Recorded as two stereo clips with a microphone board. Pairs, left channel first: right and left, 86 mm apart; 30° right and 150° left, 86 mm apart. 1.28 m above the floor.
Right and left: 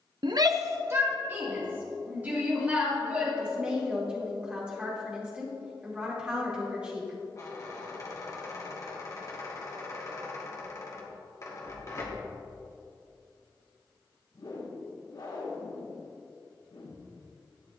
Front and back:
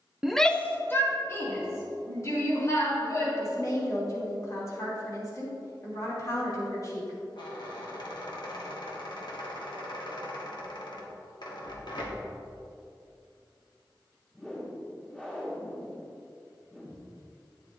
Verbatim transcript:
Mister Enos, do you have what? This Mayfield viewed Cloud's heart for an instant and brought a pallor to her cheek.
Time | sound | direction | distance
0.2 | a shout | 65° left | 0.7 m
3.4 | a woman speaking | 15° left | 3 m
7.4 | a squeak | 40° right | 1.4 m
14.3 | a whoosh | 105° right | 1.8 m